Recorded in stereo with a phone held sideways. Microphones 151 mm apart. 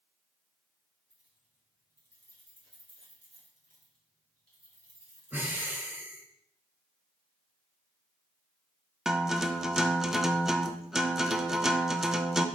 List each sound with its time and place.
1.1 s keys jangling: 5° right (ahead or behind), 3 m; by 6.2 s 85° right, 4 m
5.3 s breathing: 15° right (ahead or behind), 1.6 m
9.1 s a guitar: centre (ahead or behind), 0.6 m